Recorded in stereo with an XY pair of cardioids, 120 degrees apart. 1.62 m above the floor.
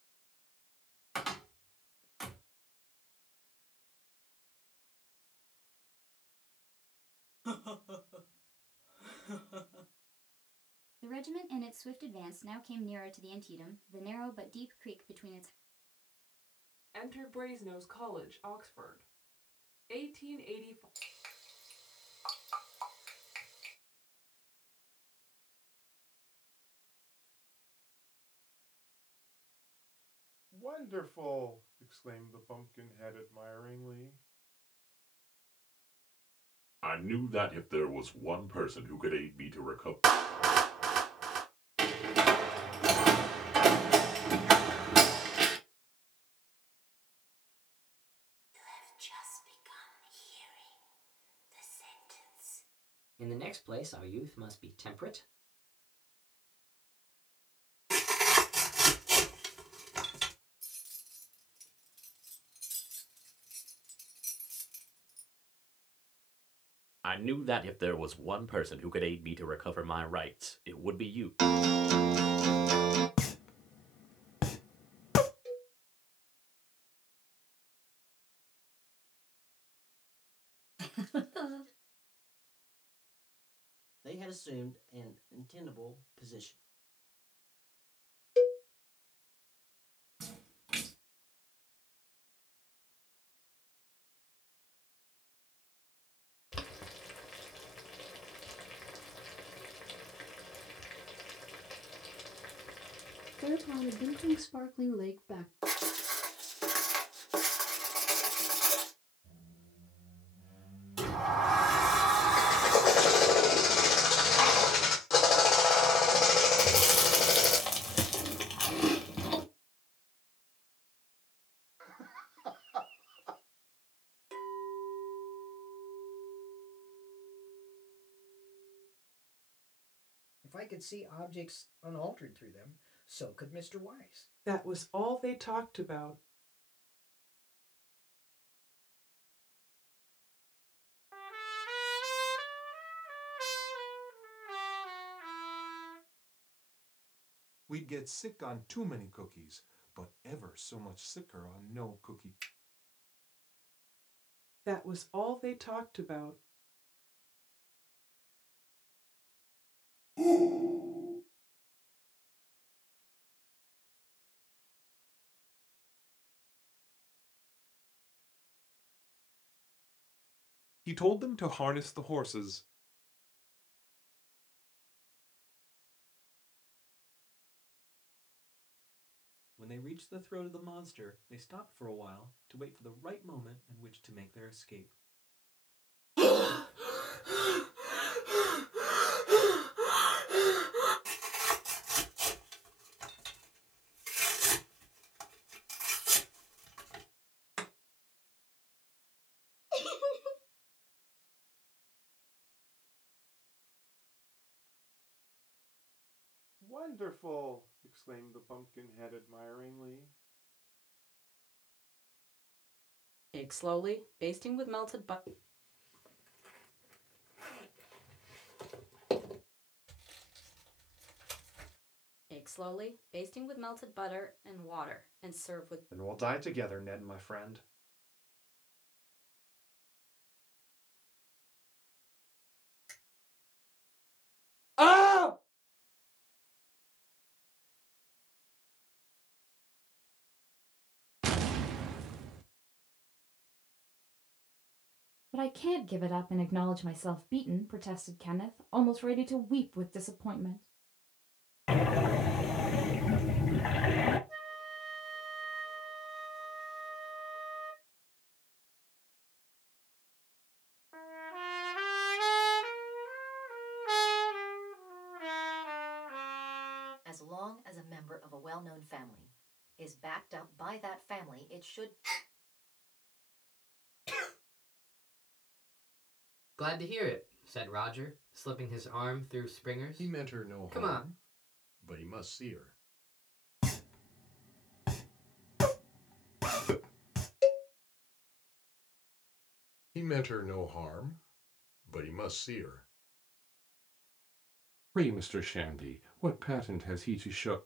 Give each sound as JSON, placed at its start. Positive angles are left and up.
{"t": 1.1, "sound": "a cupboard door", "azimuth_deg": -5, "distance_m": 1.5}
{"t": 7.5, "sound": "laughter", "azimuth_deg": -15, "distance_m": 1.7}
{"t": 11.0, "sound": "a woman speaking", "azimuth_deg": -40, "distance_m": 2.0}
{"t": 16.9, "sound": "a woman speaking", "azimuth_deg": -5, "distance_m": 2.0}
{"t": 20.9, "sound": "dripping", "azimuth_deg": -20, "distance_m": 1.5}
{"t": 30.5, "sound": "a man speaking", "azimuth_deg": -10, "distance_m": 1.6}
{"t": 36.8, "sound": "a man speaking", "azimuth_deg": -10, "distance_m": 1.6}
{"t": 40.0, "sound": "a clap", "azimuth_deg": -55, "distance_m": 0.9}
{"t": 41.8, "sound": "a door slam", "azimuth_deg": -40, "distance_m": 1.1}
{"t": 48.5, "sound": "whispering", "azimuth_deg": -25, "distance_m": 2.0}
{"t": 53.2, "sound": "a man speaking", "azimuth_deg": -40, "distance_m": 2.5}
{"t": 57.9, "sound": "tearing paper", "azimuth_deg": -15, "distance_m": 2.0}
{"t": 60.6, "sound": "keys jangling", "azimuth_deg": 0, "distance_m": 1.6}
{"t": 67.0, "sound": "a man speaking", "azimuth_deg": -30, "distance_m": 0.7}
{"t": 71.4, "sound": "a guitar", "azimuth_deg": -70, "distance_m": 0.9}
{"t": 73.2, "sound": "a pop", "azimuth_deg": 55, "distance_m": 0.6}
{"t": 75.5, "sound": "a cowbell", "azimuth_deg": -25, "distance_m": 2.0}
{"t": 80.8, "sound": "a giggle", "azimuth_deg": -20, "distance_m": 1.3}
{"t": 84.0, "sound": "a man speaking", "azimuth_deg": 0, "distance_m": 1.7}
{"t": 88.4, "sound": "a cowbell", "azimuth_deg": 20, "distance_m": 1.2}
{"t": 90.2, "sound": "a splash", "azimuth_deg": -35, "distance_m": 2.5}
{"t": 96.5, "sound": "boiling", "azimuth_deg": 30, "distance_m": 1.3}
{"t": 103.4, "sound": "a woman speaking", "azimuth_deg": 15, "distance_m": 1.2}
{"t": 105.6, "sound": "writing", "azimuth_deg": -10, "distance_m": 1.5}
{"t": 109.2, "sound": "a squeak", "azimuth_deg": -25, "distance_m": 2.5}
{"t": 111.0, "sound": "a sliding door", "azimuth_deg": -20, "distance_m": 2.0}
{"t": 112.4, "sound": "a drill", "azimuth_deg": 55, "distance_m": 0.9}
{"t": 116.6, "sound": "chewing", "azimuth_deg": 30, "distance_m": 1.3}
{"t": 121.8, "sound": "laughter", "azimuth_deg": -40, "distance_m": 1.1}
{"t": 124.3, "sound": "a clink", "azimuth_deg": -35, "distance_m": 1.6}
{"t": 130.4, "sound": "a man speaking", "azimuth_deg": 50, "distance_m": 1.0}
{"t": 134.5, "sound": "a woman speaking", "azimuth_deg": 5, "distance_m": 1.7}
{"t": 141.1, "sound": "a trumpet", "azimuth_deg": -20, "distance_m": 0.9}
{"t": 147.7, "sound": "a man speaking", "azimuth_deg": -5, "distance_m": 1.1}
{"t": 152.4, "sound": "a finger snap", "azimuth_deg": -30, "distance_m": 2.0}
{"t": 154.7, "sound": "a woman speaking", "azimuth_deg": -45, "distance_m": 1.0}
{"t": 160.2, "sound": "a shout", "azimuth_deg": 20, "distance_m": 1.5}
{"t": 170.9, "sound": "a man speaking", "azimuth_deg": 40, "distance_m": 0.7}
{"t": 179.6, "sound": "a man speaking", "azimuth_deg": 0, "distance_m": 1.5}
{"t": 186.2, "sound": "breathing", "azimuth_deg": -20, "distance_m": 1.5}
{"t": 191.1, "sound": "tearing paper", "azimuth_deg": -30, "distance_m": 2.0}
{"t": 197.6, "sound": "chopping", "azimuth_deg": -25, "distance_m": 1.7}
{"t": 199.7, "sound": "a giggle", "azimuth_deg": 30, "distance_m": 0.8}
{"t": 206.6, "sound": "a man speaking", "azimuth_deg": -35, "distance_m": 2.0}
{"t": 213.3, "sound": "a woman speaking", "azimuth_deg": -40, "distance_m": 1.1}
{"t": 215.3, "sound": "a zipper", "azimuth_deg": 10, "distance_m": 1.6}
{"t": 219.9, "sound": "sawing", "azimuth_deg": -25, "distance_m": 2.5}
{"t": 222.3, "sound": "a woman speaking", "azimuth_deg": 20, "distance_m": 1.2}
{"t": 225.9, "sound": "a man speaking", "azimuth_deg": -10, "distance_m": 1.7}
{"t": 232.9, "sound": "a finger snap", "azimuth_deg": -10, "distance_m": 2.0}
{"t": 234.8, "sound": "a scream", "azimuth_deg": 20, "distance_m": 1.3}
{"t": 241.2, "sound": "an explosion", "azimuth_deg": -55, "distance_m": 0.6}
{"t": 245.3, "sound": "a woman speaking", "azimuth_deg": -30, "distance_m": 0.9}
{"t": 251.7, "sound": "breathing", "azimuth_deg": 50, "distance_m": 0.7}
{"t": 254.3, "sound": "a flute", "azimuth_deg": -20, "distance_m": 1.0}
{"t": 260.9, "sound": "a trumpet", "azimuth_deg": 5, "distance_m": 1.5}
{"t": 267.1, "sound": "a woman speaking", "azimuth_deg": 0, "distance_m": 2.0}
{"t": 272.0, "sound": "a gasp", "azimuth_deg": -5, "distance_m": 2.0}
{"t": 274.1, "sound": "a cough", "azimuth_deg": 30, "distance_m": 1.3}
{"t": 276.6, "sound": "a man speaking", "azimuth_deg": -10, "distance_m": 2.5}
{"t": 280.0, "sound": "a man speaking", "azimuth_deg": -15, "distance_m": 1.0}
{"t": 283.6, "sound": "a pop", "azimuth_deg": 20, "distance_m": 1.6}
{"t": 287.4, "sound": "a cowbell", "azimuth_deg": 35, "distance_m": 1.0}
{"t": 289.9, "sound": "a man speaking", "azimuth_deg": 60, "distance_m": 0.9}
{"t": 294.9, "sound": "a man speaking", "azimuth_deg": -20, "distance_m": 0.7}